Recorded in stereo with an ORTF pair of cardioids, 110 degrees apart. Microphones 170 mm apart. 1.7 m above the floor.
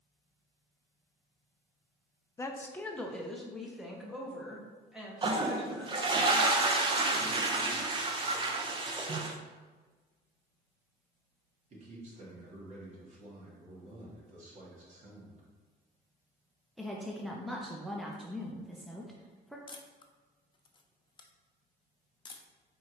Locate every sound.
2.4 s a woman speaking: 15° left, 0.5 m; by 6.0 s 5° right, 2.5 m
5.2 s a toilet flushing: 25° right, 0.8 m
11.7 s a man speaking: 45° right, 2.5 m
16.8 s a woman speaking: straight ahead, 0.8 m
19.7 s a camera shutter: 25° left, 0.8 m